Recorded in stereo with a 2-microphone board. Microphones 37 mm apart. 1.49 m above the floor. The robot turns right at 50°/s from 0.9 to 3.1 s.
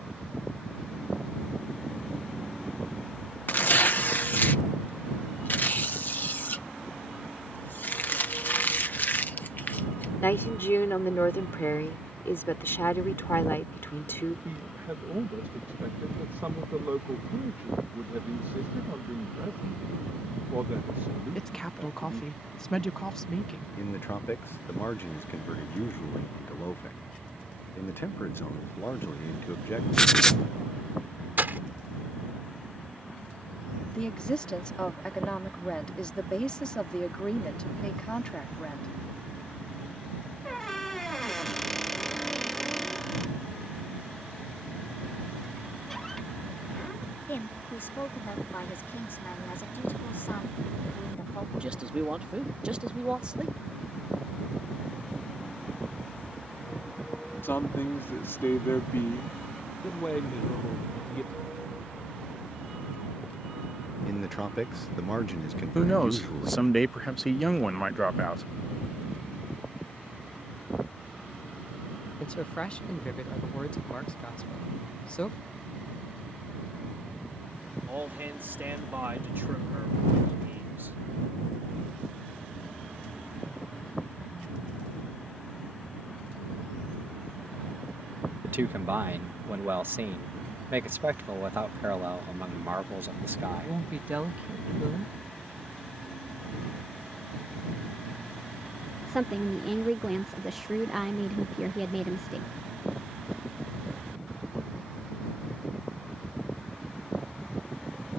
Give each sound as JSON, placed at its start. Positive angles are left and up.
{"t": 3.5, "sound": "tearing paper", "side_deg": 55}
{"t": 10.2, "sound": "a woman speaking", "side_deg": 85}
{"t": 14.4, "sound": "a man speaking", "side_deg": -80}
{"t": 21.4, "sound": "a woman speaking", "side_deg": 15}
{"t": 23.8, "sound": "a man speaking", "side_deg": 80}
{"t": 29.9, "sound": "writing", "side_deg": 20}
{"t": 31.4, "sound": "breaking glass", "side_deg": -60}
{"t": 33.9, "sound": "a woman speaking", "side_deg": 25}
{"t": 40.5, "sound": "a squeak", "side_deg": 10}
{"t": 47.3, "sound": "a woman speaking", "side_deg": 70}
{"t": 51.6, "sound": "a man speaking", "side_deg": -30}
{"t": 57.4, "sound": "a man speaking", "side_deg": 85}
{"t": 59.8, "sound": "a man speaking", "side_deg": 35}
{"t": 64.0, "sound": "a man speaking", "side_deg": 0}
{"t": 65.8, "sound": "a man speaking", "side_deg": 5}
{"t": 72.2, "sound": "a man speaking", "side_deg": 30}
{"t": 77.9, "sound": "a man speaking", "side_deg": -65}
{"t": 88.4, "sound": "a man speaking", "side_deg": -70}
{"t": 93.6, "sound": "a woman speaking", "side_deg": -50}
{"t": 99.0, "sound": "a woman speaking", "side_deg": -5}